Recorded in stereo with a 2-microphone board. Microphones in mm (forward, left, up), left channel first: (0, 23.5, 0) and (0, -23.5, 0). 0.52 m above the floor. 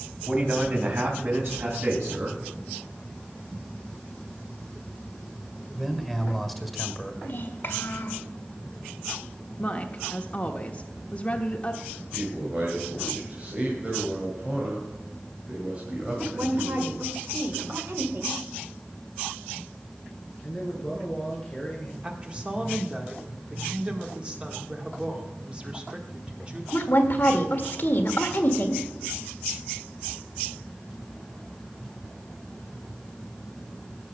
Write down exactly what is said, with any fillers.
twenty-nine and a half minutes past eight, sir. Then Ham lost his temper. Mike, as always, was rather up. People of Idaho see if they're well fauna, they must be up. When Friday was asleep or anything. And they were brought along carrying him. After Solomon died, the kingdom of his son Rehoboam was restricted to Judah. Not one party or scheme or anything.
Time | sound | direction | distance
0.3 | a man speaking | 40° right (ahead or behind) | 2.5 m
5.7 | a man speaking | centre (ahead or behind) | 1.5 m
7.2 | a child speaking | 50° left (ahead or behind) | 1.4 m
9.6 | a woman speaking | 30° left (ahead or behind) | 0.8 m
11.8 | a man speaking | 25° right (ahead or behind) | 2.5 m
16.2 | a woman speaking | 55° right (ahead or behind) | 2 m
20.4 | a man speaking | 5° left (ahead or behind) | 5.5 m
22.0 | a woman speaking | 25° right (ahead or behind) | 1.5 m
26.7 | a woman speaking | 45° left (ahead or behind) | 1.6 m